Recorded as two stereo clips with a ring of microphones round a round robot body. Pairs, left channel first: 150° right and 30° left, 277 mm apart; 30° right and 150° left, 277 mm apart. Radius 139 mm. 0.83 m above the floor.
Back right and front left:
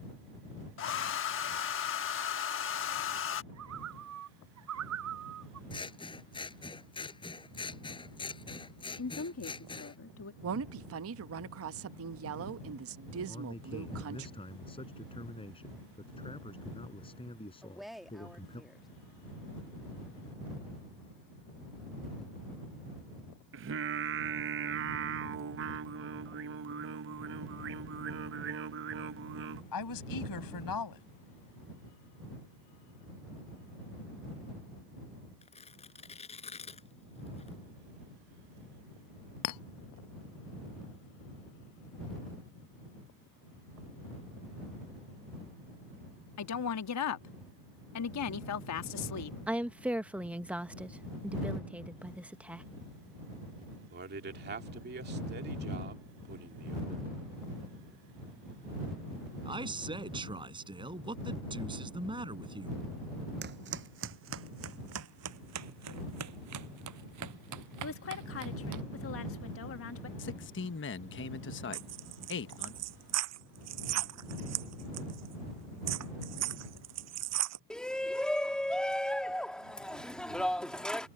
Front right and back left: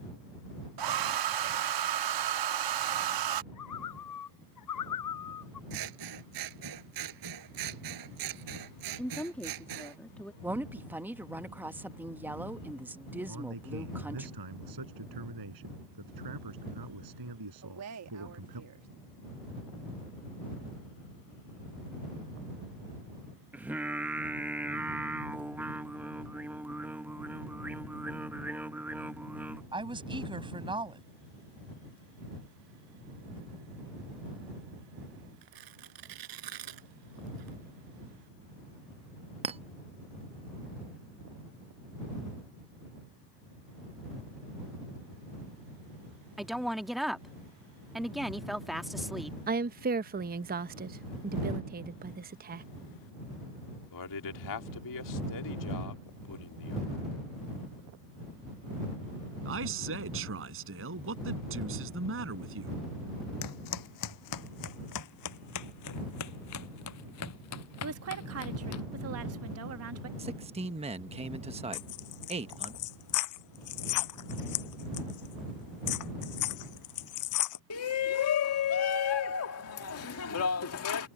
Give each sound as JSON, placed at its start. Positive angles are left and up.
{"t": 0.8, "sound": "a hair dryer", "azimuth_deg": 160}
{"t": 3.5, "sound": "a bird", "azimuth_deg": -5}
{"t": 5.7, "sound": "scissors", "azimuth_deg": 135}
{"t": 9.0, "sound": "a woman speaking", "azimuth_deg": -115}
{"t": 10.4, "sound": "a woman speaking", "azimuth_deg": 65}
{"t": 13.3, "sound": "a man speaking", "azimuth_deg": 140}
{"t": 17.6, "sound": "a woman speaking", "azimuth_deg": 120}
{"t": 23.5, "sound": "singing", "azimuth_deg": 65}
{"t": 29.7, "sound": "a woman speaking", "azimuth_deg": -135}
{"t": 35.4, "sound": "tearing paper", "azimuth_deg": 140}
{"t": 39.4, "sound": "a clink", "azimuth_deg": -140}
{"t": 46.4, "sound": "a woman speaking", "azimuth_deg": -120}
{"t": 49.5, "sound": "a woman speaking", "azimuth_deg": 115}
{"t": 53.9, "sound": "a man speaking", "azimuth_deg": -25}
{"t": 59.5, "sound": "a man speaking", "azimuth_deg": 105}
{"t": 63.4, "sound": "footsteps", "azimuth_deg": -25}
{"t": 67.8, "sound": "a woman speaking", "azimuth_deg": 175}
{"t": 70.2, "sound": "a man speaking", "azimuth_deg": -155}
{"t": 71.7, "sound": "tearing paper", "azimuth_deg": -5}
{"t": 77.7, "sound": "a shout", "azimuth_deg": -65}